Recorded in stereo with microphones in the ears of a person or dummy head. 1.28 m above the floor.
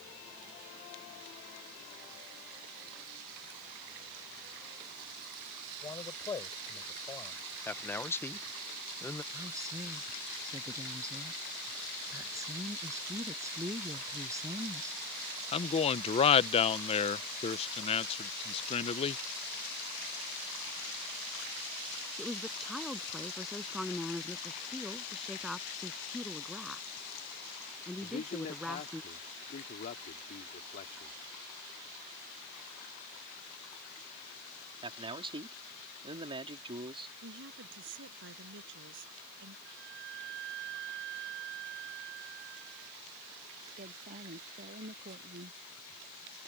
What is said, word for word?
Wanted a place to make a farm. Half an hour's heat. And the I say, said the damsel, that same is he that slew your three sons. I'm going to ride down there, Thurston answered constrainedly. It was but child's play for so strong a man as Mister Steele to shake off so futile a grasp. And he did so with a rasp and interrupted these reflections. Half an hour's heat, then the magic jewels. We happened to sit by the Mitchells, and dead silence fell in the courtroom.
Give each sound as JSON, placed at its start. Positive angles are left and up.
{"t": 5.8, "sound": "a man speaking", "side_deg": 20}
{"t": 7.7, "sound": "a man speaking", "side_deg": 10}
{"t": 9.3, "sound": "a woman speaking", "side_deg": -15}
{"t": 15.5, "sound": "a man speaking", "side_deg": 30}
{"t": 22.2, "sound": "a woman speaking", "side_deg": 0}
{"t": 28.0, "sound": "a man speaking", "side_deg": 45}
{"t": 34.8, "sound": "a man speaking", "side_deg": -30}
{"t": 37.2, "sound": "a woman speaking", "side_deg": -60}
{"t": 39.6, "sound": "a flute", "side_deg": -70}
{"t": 43.7, "sound": "a woman speaking", "side_deg": -40}